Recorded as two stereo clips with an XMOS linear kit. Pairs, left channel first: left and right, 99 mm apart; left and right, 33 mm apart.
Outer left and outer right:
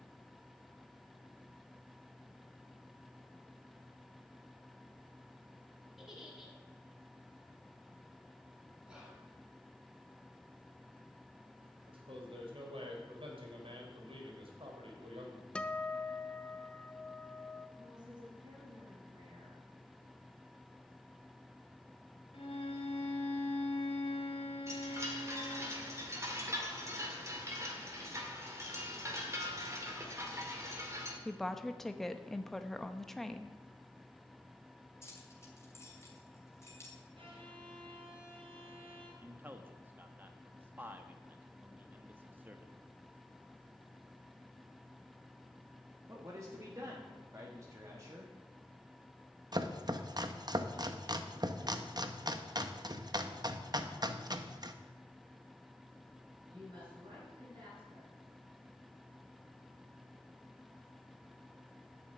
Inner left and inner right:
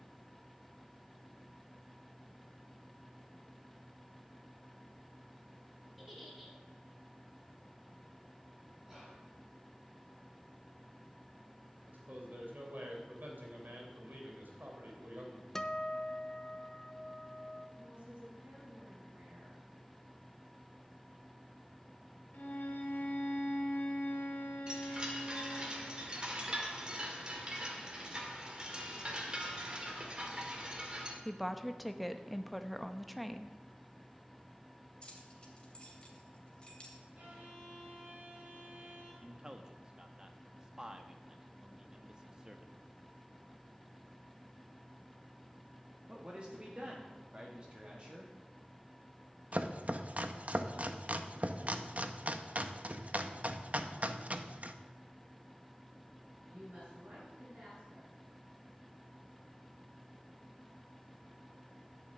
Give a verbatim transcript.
Suppose there's no way of preventing a man from leaving his property to a young man. He bought her ticket and put her on the train. Intelligence got that from a spy we sent from the embassy service. But what is to be done, right, Mister Asher? You must write to his aspect.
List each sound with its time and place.
6.0 s a giggle: 5° right (ahead or behind), 2 m
8.8 s whispering: 10° right (ahead or behind), 7 m
11.9 s a man speaking: 70° right (ahead or behind), 3 m
15.6 s a guitar: 10° left (ahead or behind), 0.6 m
17.8 s a woman speaking: 45° right (ahead or behind), 6.5 m
22.3 s a violin: 80° left, 1.8 m
24.7 s a chime: 30° right (ahead or behind), 2.0 m
31.2 s a woman speaking: 5° left (ahead or behind), 0.8 m
35.0 s keys jangling: 30° left (ahead or behind), 2.5 m
37.1 s a violin: 60° right (ahead or behind), 6 m
39.2 s a man speaking: 20° right (ahead or behind), 0.9 m
46.1 s a man speaking: 35° right (ahead or behind), 1.6 m
49.5 s chopping: 45° right (ahead or behind), 0.7 m
56.5 s a woman speaking: 50° right (ahead or behind), 6 m